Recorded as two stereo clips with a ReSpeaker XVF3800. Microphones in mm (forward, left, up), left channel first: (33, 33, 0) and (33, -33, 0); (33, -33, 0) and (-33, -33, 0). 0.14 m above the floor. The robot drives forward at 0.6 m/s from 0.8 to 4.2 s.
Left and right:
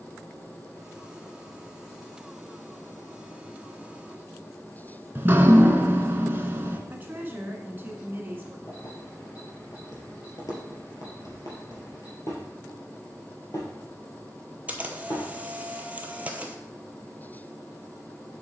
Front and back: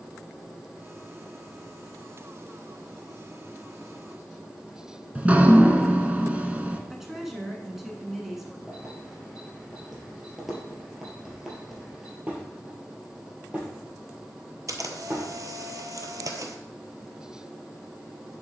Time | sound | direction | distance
5.2 | dripping | 125° right | 0.8 m
6.9 | a woman speaking | 100° right | 1.3 m
8.7 | keys jangling | 95° left | 2.5 m
12.3 | dishes clattering | 115° left | 2.5 m
14.7 | a camera shutter | 155° right | 0.7 m